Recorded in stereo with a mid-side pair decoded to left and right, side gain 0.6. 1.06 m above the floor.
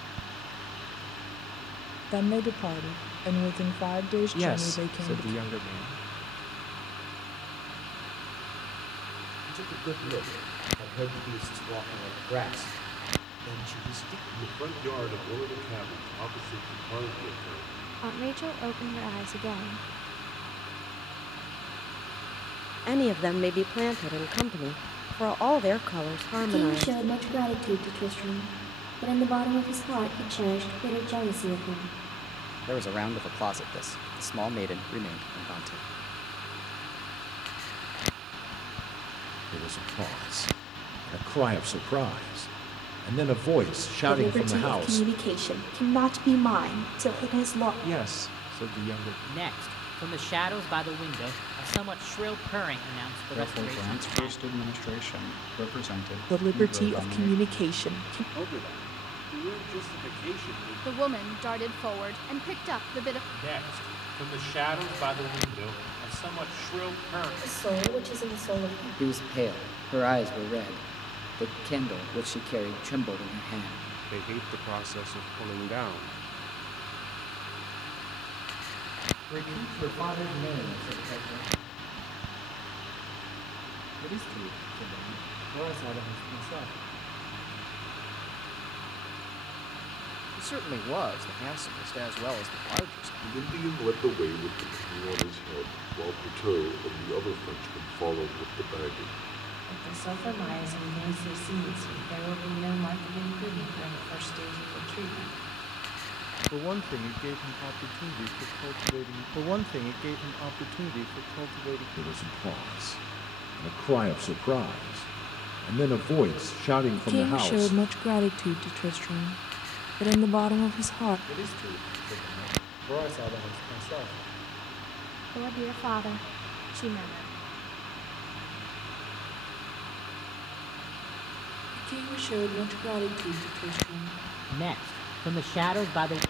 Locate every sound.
2.1 s a woman speaking: 50° left, 0.8 m
4.3 s a man speaking: 10° left, 0.9 m
9.5 s a man speaking: 60° right, 3.5 m
14.3 s a man speaking: 40° right, 4.5 m
18.0 s a woman speaking: 45° right, 0.8 m
22.9 s a woman speaking: 10° left, 0.6 m
26.4 s a woman speaking: 40° right, 2.5 m
32.7 s a man speaking: 10° left, 1.0 m
39.5 s a man speaking: 45° right, 1.4 m
44.1 s a woman speaking: 60° right, 2.5 m
47.8 s a man speaking: 50° right, 1.1 m
49.3 s a man speaking: 30° right, 1.3 m
53.3 s a man speaking: 50° left, 1.8 m
56.3 s a woman speaking: 50° right, 0.7 m
58.3 s a man speaking: 30° right, 3 m
60.9 s a woman speaking: 30° right, 0.7 m
63.3 s a man speaking: 40° right, 4 m
67.4 s a woman speaking: 30° right, 4 m
69.0 s a man speaking: 5° right, 1.5 m
74.1 s a man speaking: 65° right, 0.6 m
79.3 s a man speaking: 55° right, 5.5 m
84.0 s a man speaking: 60° right, 1.8 m
90.4 s a man speaking: 5° right, 0.9 m
93.2 s a man speaking: 25° right, 3 m
99.7 s a woman speaking: 45° right, 6 m
106.5 s a man speaking: 40° left, 0.7 m
109.3 s a man speaking: 55° right, 0.5 m
112.0 s a man speaking: 30° left, 1.1 m
117.0 s a woman speaking: 45° left, 0.6 m
121.3 s a man speaking: 50° left, 1.7 m
125.3 s a woman speaking: 65° right, 1.4 m
131.8 s a woman speaking: 30° right, 3 m
134.5 s a man speaking: 5° right, 0.8 m